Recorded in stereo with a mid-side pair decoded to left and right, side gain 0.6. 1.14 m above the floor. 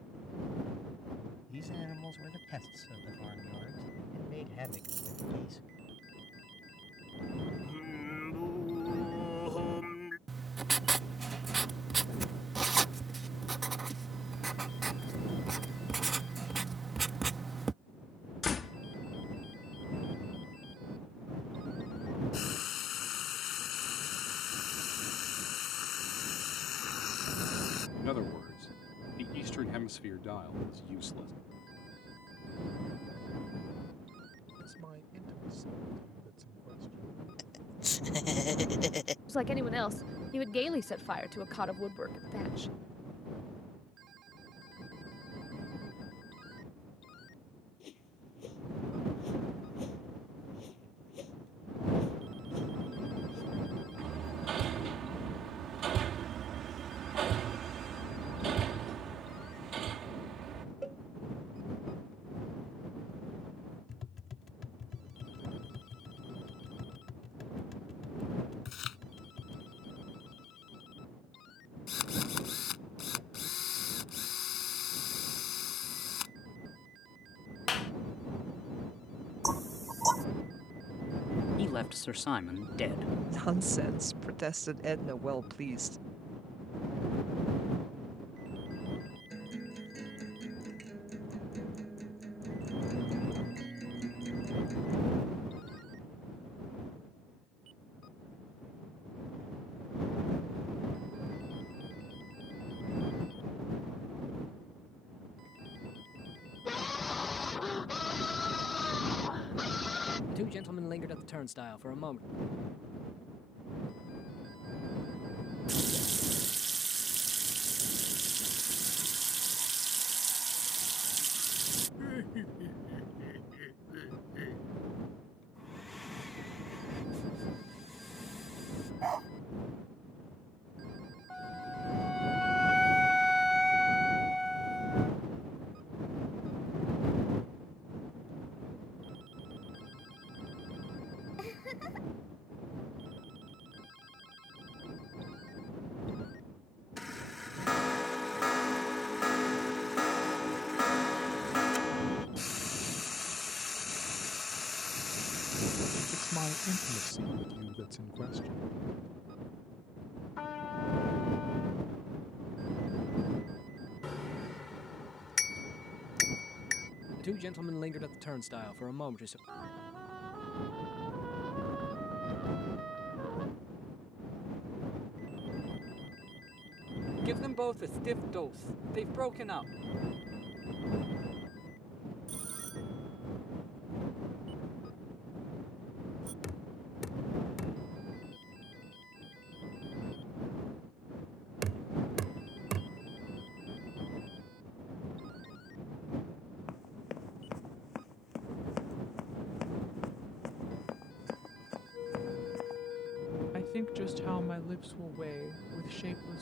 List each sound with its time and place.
1.5 s a man speaking: 25° left; by 5.6 s 30° left
4.6 s a dropped coin: 45° right
7.6 s singing: 15° left
10.3 s writing: 25° right
18.4 s a door slam: 30° left
22.3 s frying: 55° left
28.0 s a man speaking: 70° left
34.6 s a man speaking: 40° right
37.4 s laughter: 30° left
39.3 s a woman speaking: 15° left
47.8 s a whoosh: 50° left
54.0 s hammering: 50° right
60.8 s a cowbell: 10° right
63.9 s tapping: 35° left
68.7 s chewing: 55° left
71.9 s a drill: 55° left
77.7 s a clap: 40° left
79.4 s knocking: 10° right
81.6 s a man speaking: 35° left
83.3 s a woman speaking: 30° right
89.3 s a guitar: 15° right
106.7 s a scream: 25° left
110.3 s a man speaking: 45° left
115.7 s a running tap: 25° right
122.0 s laughter: 55° left
125.5 s breathing: 10° left
129.0 s a dog barking: 40° right
131.3 s a flute: 5° left
141.4 s a giggle: 15° left
147.0 s a chime: 10° left
152.4 s frying: 25° left
156.1 s a man speaking: 30° left
160.4 s a trumpet: 45° left
164.0 s a bicycle bell: 25° left
167.2 s a man speaking: 30° left
169.5 s a trumpet: 25° right
177.2 s a man speaking: 30° right
182.3 s a bell: 50° right
186.4 s knocking: 35° left
191.6 s knocking: 40° right
196.7 s running footsteps: 40° left
201.9 s a flute: 55° left
203.5 s a woman speaking: 5° left